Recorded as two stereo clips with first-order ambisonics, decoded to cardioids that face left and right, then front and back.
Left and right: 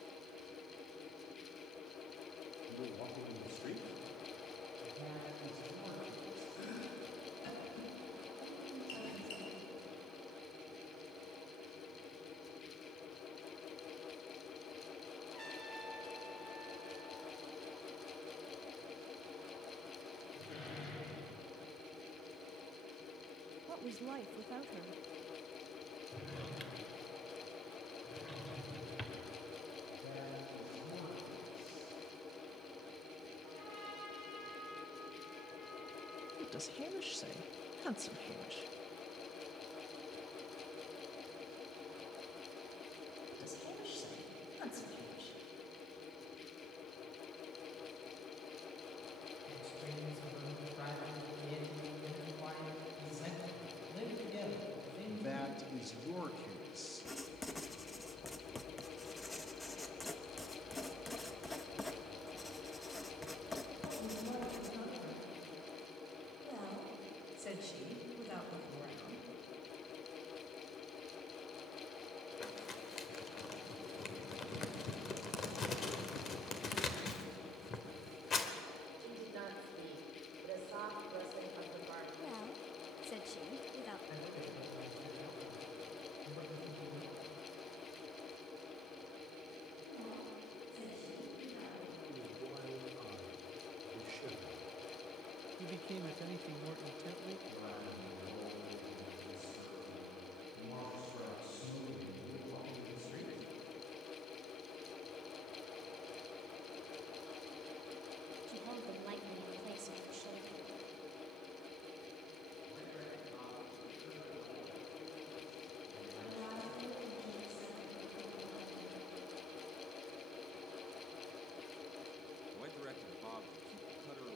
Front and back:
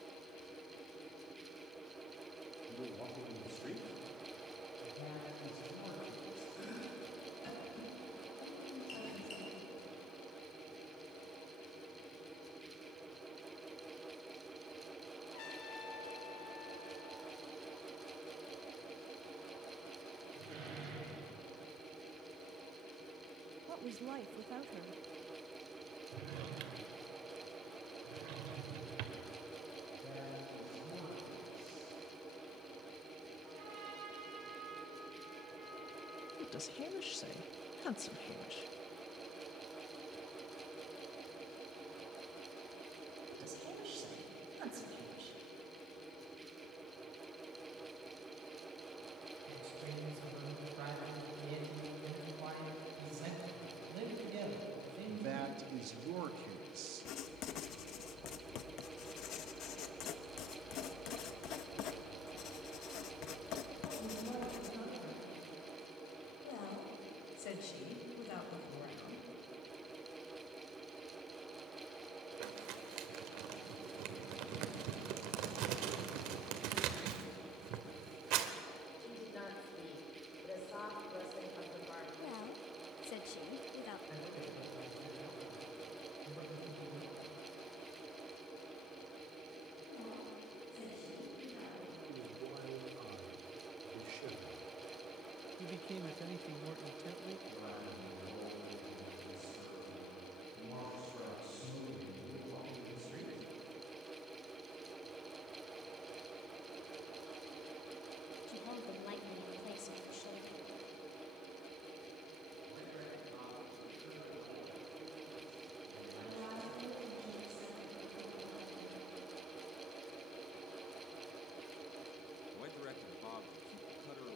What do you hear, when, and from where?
2.7 s a man speaking: 85° left, 2 m
4.8 s a man speaking: 15° right, 4.5 m
6.6 s chopping: 65° left, 5.5 m
8.4 s a woman speaking: 15° left, 6 m
15.3 s a trumpet: 20° left, 4.5 m
20.4 s a door slam: 130° left, 9 m
23.7 s a woman speaking: 140° right, 0.7 m
26.1 s a drawer: 170° left, 1.7 m
29.9 s a man speaking: 85° left, 5.5 m
33.4 s a trumpet: 125° left, 8 m
36.4 s a woman speaking: 10° left, 0.6 m
43.3 s a woman speaking: 130° left, 4.5 m
49.5 s a man speaking: 145° left, 6 m
55.1 s a man speaking: 170° left, 1.6 m
57.0 s writing: 10° left, 0.9 m
63.8 s a woman speaking: 65° left, 6 m
66.4 s a woman speaking: 20° left, 3.5 m
72.4 s crumpling: 155° left, 1.6 m
79.0 s a woman speaking: 70° right, 3 m
82.2 s a woman speaking: 20° left, 1.0 m
84.1 s a man speaking: 85° left, 4.5 m
89.9 s a woman speaking: 65° left, 8 m
92.1 s a man speaking: 160° right, 2.5 m
95.6 s a man speaking: 125° right, 0.5 m
97.5 s a man speaking: 70° left, 8.5 m
102.2 s a man speaking: 90° left, 9 m
108.5 s a woman speaking: 40° right, 1.9 m
112.7 s a man speaking: 155° left, 9 m
116.2 s a woman speaking: 125° left, 8.5 m
122.5 s a man speaking: 5° right, 0.8 m